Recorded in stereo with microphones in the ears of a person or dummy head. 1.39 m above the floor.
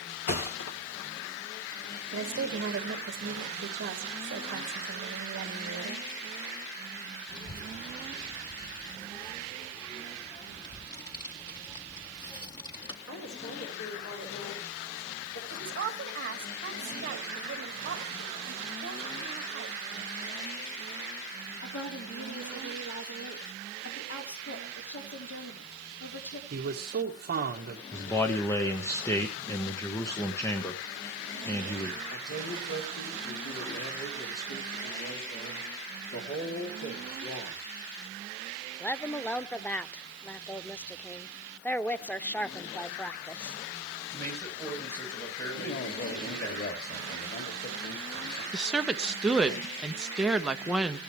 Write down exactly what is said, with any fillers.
Letztlich demanded Nick was needed to be just, said Paxton from the running water. I was trying to figure out what it was. But it's often asked how to scout the women's heart and don't know how to I brought him immediately late at the outskirts of Czech Germany. He was so fond of his body lay in state in the Jerusalem chamber, and he would. The whole thing was wrong. Let them alone for that, laughed old Mister King. Their wits are sharpened by practice. The servant stood and stared like one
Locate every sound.
0.3 s a thud: 50° left (ahead or behind), 2 m
2.1 s a woman speaking: 60° right (ahead or behind), 2 m
7.3 s a child speaking: 20° left (ahead or behind), 0.5 m
13.1 s a woman speaking: 70° left (ahead or behind), 7 m
15.5 s a woman speaking: 60° right (ahead or behind), 2.5 m
21.6 s a woman speaking: 60° left (ahead or behind), 4 m
26.5 s a man speaking: 50° right (ahead or behind), 1.6 m
27.9 s a man speaking: 15° left (ahead or behind), 1.2 m
32.1 s a man speaking: 40° left (ahead or behind), 3.5 m
38.8 s a woman speaking: 5° left (ahead or behind), 0.6 m
44.1 s a man speaking: 10° left (ahead or behind), 9.5 m
45.5 s a man speaking: 55° left (ahead or behind), 2.5 m
48.5 s a woman speaking: 10° right (ahead or behind), 0.8 m